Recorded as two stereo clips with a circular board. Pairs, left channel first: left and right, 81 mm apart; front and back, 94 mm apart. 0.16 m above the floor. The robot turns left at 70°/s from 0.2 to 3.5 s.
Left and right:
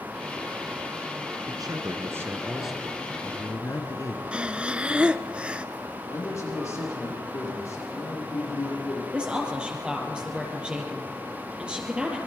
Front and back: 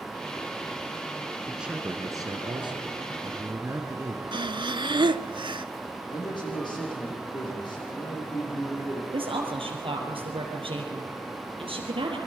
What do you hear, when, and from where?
1.5 s a man speaking: 90° right, 1.8 m; by 4.2 s 125° left, 1.8 m
4.3 s breathing: 165° right, 0.6 m
6.1 s a man speaking: 35° left, 7.5 m
9.1 s a woman speaking: 165° right, 4 m